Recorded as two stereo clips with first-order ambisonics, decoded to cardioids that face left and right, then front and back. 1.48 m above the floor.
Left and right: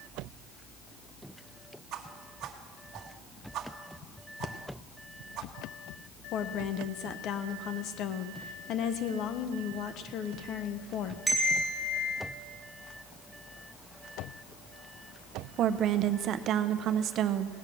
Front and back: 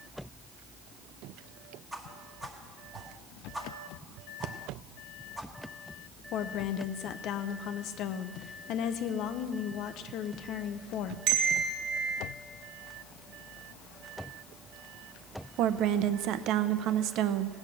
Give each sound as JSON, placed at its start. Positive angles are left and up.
{"t": 1.9, "sound": "a whoosh", "azimuth_deg": -95, "distance_m": 1.1}
{"t": 4.4, "sound": "breathing", "azimuth_deg": 145, "distance_m": 1.0}
{"t": 6.3, "sound": "a woman speaking", "azimuth_deg": 45, "distance_m": 0.9}
{"t": 11.3, "sound": "a bell", "azimuth_deg": 180, "distance_m": 3.0}
{"t": 15.6, "sound": "a woman speaking", "azimuth_deg": -140, "distance_m": 0.7}